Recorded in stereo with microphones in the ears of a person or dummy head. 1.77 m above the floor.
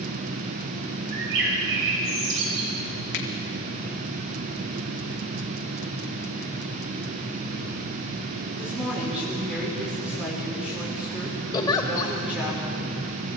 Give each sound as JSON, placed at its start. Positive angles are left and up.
{"t": 1.1, "sound": "a bird", "side_deg": -70, "distance_m": 5.0}
{"t": 3.1, "sound": "a finger snap", "side_deg": 60, "distance_m": 1.9}
{"t": 8.6, "sound": "a woman speaking", "side_deg": -10, "distance_m": 7.0}
{"t": 11.5, "sound": "a giggle", "side_deg": 20, "distance_m": 2.5}